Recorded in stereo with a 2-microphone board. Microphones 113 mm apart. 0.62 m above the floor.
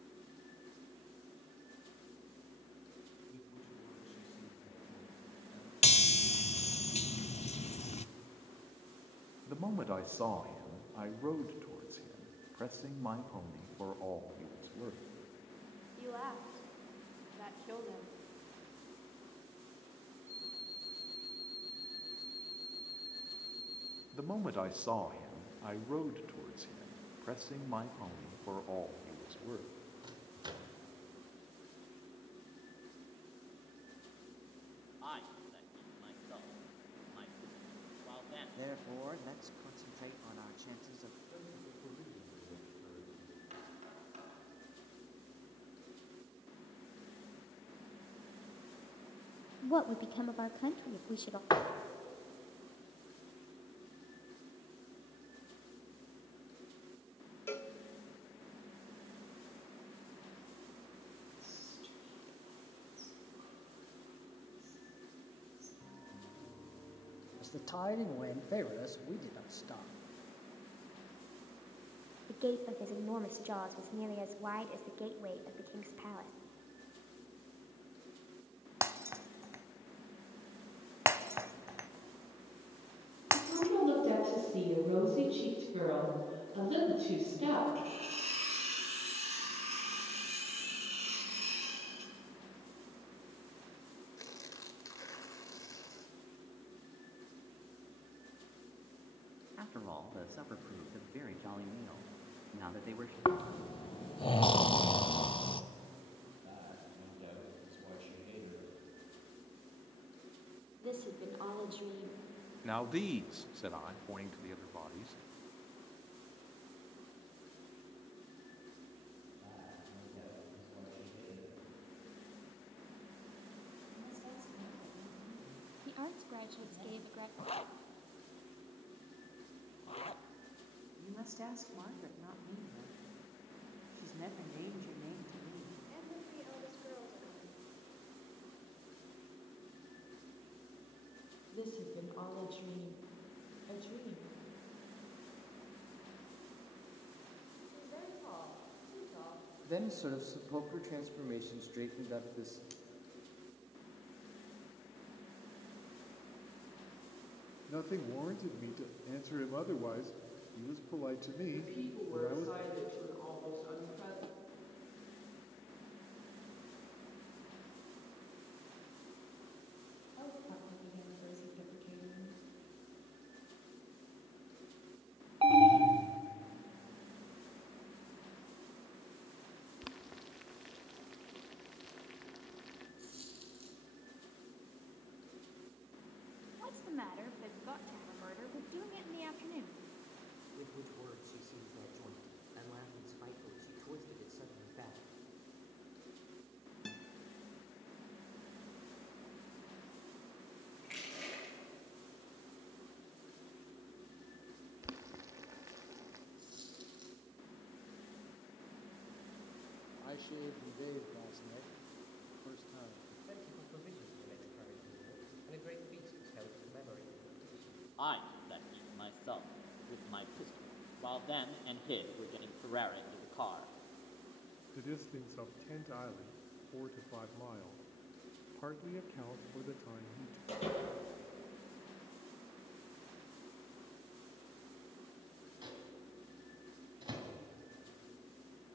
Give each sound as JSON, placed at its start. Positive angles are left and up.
{"t": 3.3, "sound": "a man speaking", "side_deg": 75, "distance_m": 5.5}
{"t": 5.8, "sound": "a chime", "side_deg": 75, "distance_m": 0.5}
{"t": 9.5, "sound": "a man speaking", "side_deg": -20, "distance_m": 1.2}
{"t": 16.0, "sound": "a woman speaking", "side_deg": -10, "distance_m": 1.5}
{"t": 20.3, "sound": "an alarm clock", "side_deg": -85, "distance_m": 8.5}
{"t": 24.1, "sound": "a man speaking", "side_deg": -10, "distance_m": 1.0}
{"t": 30.0, "sound": "a microwave", "side_deg": -40, "distance_m": 1.5}
{"t": 35.0, "sound": "a man speaking", "side_deg": 0, "distance_m": 1.5}
{"t": 38.6, "sound": "a man speaking", "side_deg": -35, "distance_m": 0.7}
{"t": 41.3, "sound": "a man speaking", "side_deg": 25, "distance_m": 2.5}
{"t": 43.5, "sound": "knocking", "side_deg": -80, "distance_m": 7.5}
{"t": 49.6, "sound": "a woman speaking", "side_deg": 45, "distance_m": 0.8}
{"t": 51.5, "sound": "a door slam", "side_deg": 40, "distance_m": 1.2}
{"t": 57.5, "sound": "a cowbell", "side_deg": 20, "distance_m": 0.9}
{"t": 61.4, "sound": "whispering", "side_deg": -70, "distance_m": 3.0}
{"t": 65.8, "sound": "a piano", "side_deg": 5, "distance_m": 4.0}
{"t": 67.4, "sound": "a man speaking", "side_deg": 30, "distance_m": 1.0}
{"t": 72.3, "sound": "a woman speaking", "side_deg": -15, "distance_m": 1.1}
{"t": 78.8, "sound": "breaking glass", "side_deg": -25, "distance_m": 0.7}
{"t": 83.3, "sound": "a woman speaking", "side_deg": -65, "distance_m": 8.0}
{"t": 87.8, "sound": "cutlery clinking", "side_deg": -75, "distance_m": 3.5}
{"t": 94.2, "sound": "tearing paper", "side_deg": 30, "distance_m": 0.9}
{"t": 99.6, "sound": "a man speaking", "side_deg": -20, "distance_m": 1.2}
{"t": 103.2, "sound": "snoring", "side_deg": 50, "distance_m": 0.9}
{"t": 106.4, "sound": "a man speaking", "side_deg": -65, "distance_m": 4.5}
{"t": 110.8, "sound": "a woman speaking", "side_deg": -50, "distance_m": 2.0}
{"t": 112.6, "sound": "a man speaking", "side_deg": -5, "distance_m": 0.8}
{"t": 119.4, "sound": "a man speaking", "side_deg": -35, "distance_m": 4.5}
{"t": 123.9, "sound": "a woman speaking", "side_deg": -60, "distance_m": 5.0}
{"t": 125.8, "sound": "a woman speaking", "side_deg": -45, "distance_m": 0.7}
{"t": 127.4, "sound": "a zipper", "side_deg": 60, "distance_m": 0.6}
{"t": 131.0, "sound": "a woman speaking", "side_deg": -20, "distance_m": 1.7}
{"t": 135.9, "sound": "a woman speaking", "side_deg": -5, "distance_m": 3.0}
{"t": 141.5, "sound": "a woman speaking", "side_deg": 50, "distance_m": 2.5}
{"t": 147.7, "sound": "a woman speaking", "side_deg": 30, "distance_m": 1.9}
{"t": 149.7, "sound": "a man speaking", "side_deg": -30, "distance_m": 1.1}
{"t": 152.7, "sound": "cutlery clinking", "side_deg": 5, "distance_m": 1.8}
{"t": 157.7, "sound": "a man speaking", "side_deg": 25, "distance_m": 1.2}
{"t": 161.5, "sound": "a woman speaking", "side_deg": 15, "distance_m": 7.0}
{"t": 164.2, "sound": "a snare drum", "side_deg": -50, "distance_m": 0.9}
{"t": 170.2, "sound": "a woman speaking", "side_deg": 70, "distance_m": 4.5}
{"t": 175.4, "sound": "an alarm", "side_deg": -50, "distance_m": 1.1}
{"t": 179.8, "sound": "boiling", "side_deg": 0, "distance_m": 0.5}
{"t": 183.0, "sound": "a dropped coin", "side_deg": -60, "distance_m": 3.5}
{"t": 186.6, "sound": "a woman speaking", "side_deg": -15, "distance_m": 1.2}
{"t": 190.6, "sound": "a man speaking", "side_deg": -30, "distance_m": 1.8}
{"t": 196.8, "sound": "a guitar", "side_deg": 0, "distance_m": 1.8}
{"t": 200.8, "sound": "crushing", "side_deg": 0, "distance_m": 8.0}
{"t": 204.8, "sound": "boiling", "side_deg": -25, "distance_m": 0.8}
{"t": 206.4, "sound": "a dropped coin", "side_deg": -45, "distance_m": 3.0}
{"t": 210.0, "sound": "a man speaking", "side_deg": 40, "distance_m": 0.8}
{"t": 213.3, "sound": "a man speaking", "side_deg": 0, "distance_m": 3.0}
{"t": 218.0, "sound": "a man speaking", "side_deg": 45, "distance_m": 1.0}
{"t": 224.8, "sound": "a man speaking", "side_deg": 20, "distance_m": 0.6}
{"t": 230.5, "sound": "a door slam", "side_deg": 70, "distance_m": 5.5}
{"t": 235.6, "sound": "a microwave", "side_deg": -40, "distance_m": 3.5}